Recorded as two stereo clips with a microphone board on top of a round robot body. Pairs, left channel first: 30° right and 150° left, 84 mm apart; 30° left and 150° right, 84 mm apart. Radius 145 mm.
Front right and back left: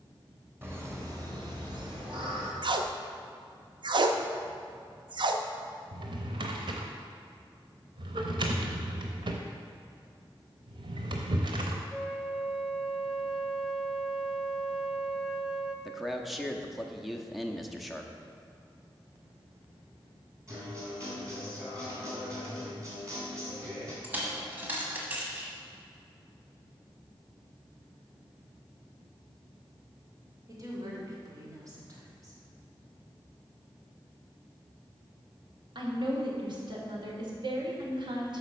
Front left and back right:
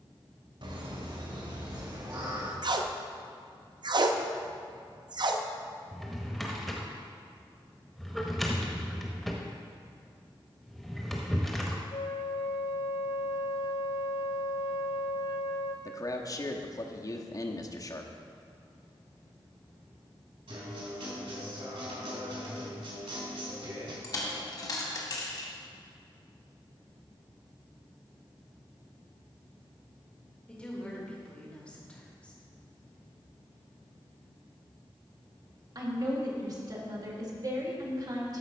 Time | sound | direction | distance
0.6 | laughter | 145° right | 2 m
2.6 | tape being pulled | 175° left | 0.6 m
5.9 | a drawer | 120° left | 0.6 m
11.9 | a flute | 65° left | 0.6 m
15.8 | a man speaking | 60° left | 1.0 m
20.5 | a guitar | 155° right | 2.5 m
24.0 | a dropped coin | 80° left | 1.1 m
30.5 | a woman speaking | 105° left | 2.5 m
35.8 | a woman speaking | 170° left | 1.9 m